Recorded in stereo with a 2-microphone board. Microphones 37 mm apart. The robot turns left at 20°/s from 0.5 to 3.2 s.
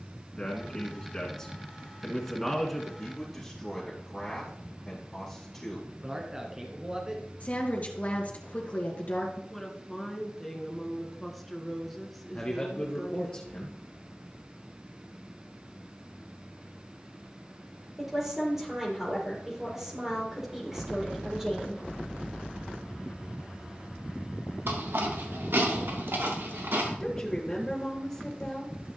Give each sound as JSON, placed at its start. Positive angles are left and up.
{"t": 0.4, "sound": "a man speaking", "side_deg": 20, "distance_m": 1.7}
{"t": 3.0, "sound": "a man speaking", "side_deg": 5, "distance_m": 4.0}
{"t": 6.0, "sound": "a man speaking", "side_deg": -20, "distance_m": 1.1}
{"t": 7.4, "sound": "a woman speaking", "side_deg": 40, "distance_m": 2.0}
{"t": 9.5, "sound": "a woman speaking", "side_deg": 5, "distance_m": 1.5}
{"t": 12.3, "sound": "a man speaking", "side_deg": 20, "distance_m": 2.0}
{"t": 18.0, "sound": "a woman speaking", "side_deg": -10, "distance_m": 4.0}
{"t": 24.7, "sound": "footsteps", "side_deg": -70, "distance_m": 1.8}
{"t": 27.0, "sound": "a woman speaking", "side_deg": 20, "distance_m": 2.0}